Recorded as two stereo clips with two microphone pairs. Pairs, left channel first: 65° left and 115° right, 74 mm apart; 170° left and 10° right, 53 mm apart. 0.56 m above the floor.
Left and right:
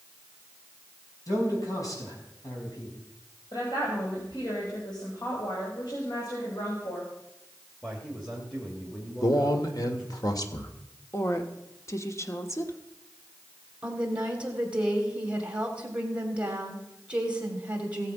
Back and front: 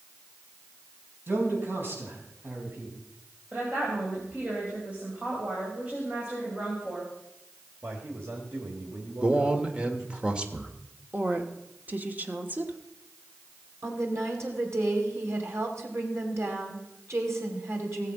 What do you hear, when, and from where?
1.3 s a man speaking: 30° left, 4 m
3.5 s a woman speaking: 50° left, 3.5 m
7.8 s a man speaking: 20° right, 2 m
9.2 s a man speaking: 55° left, 1.5 m
11.1 s a woman speaking: 35° left, 1.2 m
13.8 s a woman speaking: 40° right, 2.5 m